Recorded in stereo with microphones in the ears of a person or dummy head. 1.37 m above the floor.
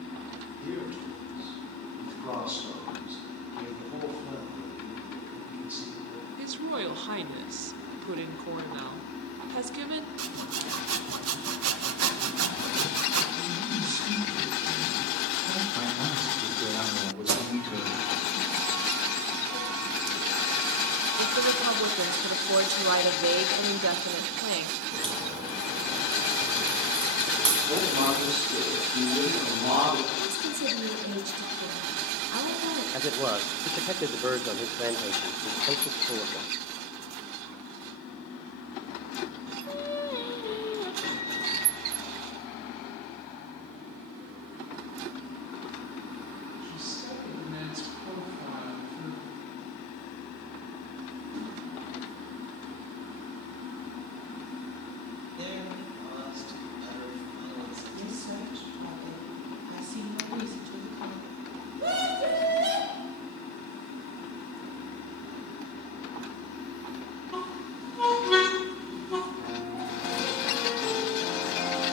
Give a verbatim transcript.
Here it was, with glass stones, gave the whole flood you can see. His Royal Highness, put in Cornwell, has given... If the Republicans could afford to write a vague and indefinite plank. What modest you live a model. Let's consider your age to kill. I will know it. As it was, he protected the birds on his plantation. His place was full of them.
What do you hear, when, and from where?
0.6 s a man speaking: 5° right (ahead or behind), 8 m
6.4 s a woman speaking: 60° right (ahead or behind), 0.7 m
10.2 s sawing: 75° right (ahead or behind), 1.1 m
13.3 s a man speaking: 50° right (ahead or behind), 6.5 m
15.8 s a man speaking: 10° right (ahead or behind), 4.5 m
17.3 s an alarm: 85° right, 2 m
21.2 s a woman speaking: 75° right (ahead or behind), 0.6 m
24.9 s a crack: 35° right (ahead or behind), 4 m
27.7 s a man speaking: 30° right (ahead or behind), 9.5 m
30.2 s a woman speaking: 75° right (ahead or behind), 1.2 m
32.9 s a man speaking: 15° right (ahead or behind), 0.6 m
39.7 s singing: 15° left (ahead or behind), 1.0 m
41.0 s a microwave: 45° left (ahead or behind), 2.5 m
46.6 s a woman speaking: 45° right (ahead or behind), 5.5 m
51.3 s a whoosh: 50° right (ahead or behind), 4.5 m
55.4 s a man speaking: 30° right (ahead or behind), 5.5 m
57.9 s a woman speaking: 70° right (ahead or behind), 7.5 m
60.2 s a finger snap: 55° left (ahead or behind), 0.5 m
61.8 s a scream: 60° right (ahead or behind), 4 m
67.3 s a squeak: 5° left (ahead or behind), 4 m
69.4 s a piano: 10° right (ahead or behind), 9.5 m